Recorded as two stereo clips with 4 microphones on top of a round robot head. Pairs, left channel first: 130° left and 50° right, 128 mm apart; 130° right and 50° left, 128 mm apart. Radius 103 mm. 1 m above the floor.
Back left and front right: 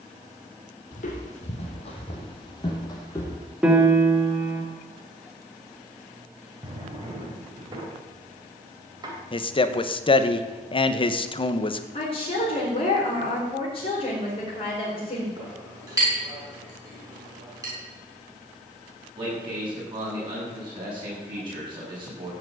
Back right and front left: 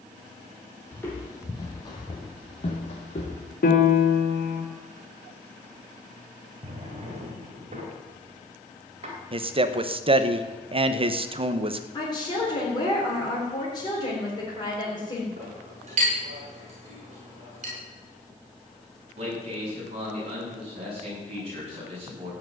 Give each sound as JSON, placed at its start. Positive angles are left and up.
{"t": 0.9, "sound": "footsteps", "azimuth_deg": 155, "distance_m": 2.5}
{"t": 3.6, "sound": "a piano", "azimuth_deg": -135, "distance_m": 2.5}
{"t": 6.6, "sound": "a drawer", "azimuth_deg": 10, "distance_m": 2.5}
{"t": 9.3, "sound": "a man speaking", "azimuth_deg": 90, "distance_m": 1.1}
{"t": 11.9, "sound": "a woman speaking", "azimuth_deg": 175, "distance_m": 4.5}
{"t": 15.4, "sound": "a clink", "azimuth_deg": 15, "distance_m": 6.5}
{"t": 19.2, "sound": "a man speaking", "azimuth_deg": 5, "distance_m": 8.0}